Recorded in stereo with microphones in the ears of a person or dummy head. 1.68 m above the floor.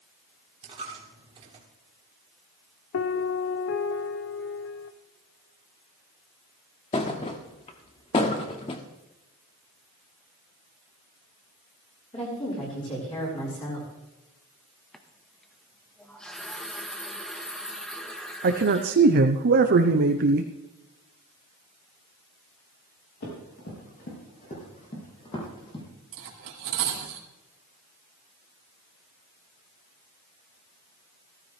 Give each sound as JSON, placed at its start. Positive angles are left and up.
{"t": 0.6, "sound": "a dropped coin", "side_deg": -30, "distance_m": 1.8}
{"t": 2.9, "sound": "a piano", "side_deg": 65, "distance_m": 0.9}
{"t": 6.9, "sound": "a thud", "side_deg": 25, "distance_m": 1.3}
{"t": 12.1, "sound": "a woman speaking", "side_deg": 25, "distance_m": 4.5}
{"t": 14.9, "sound": "a running tap", "side_deg": 5, "distance_m": 1.1}
{"t": 18.4, "sound": "a man speaking", "side_deg": -45, "distance_m": 0.7}
{"t": 23.2, "sound": "running footsteps", "side_deg": 55, "distance_m": 6.0}
{"t": 26.1, "sound": "cutlery clinking", "side_deg": -70, "distance_m": 2.5}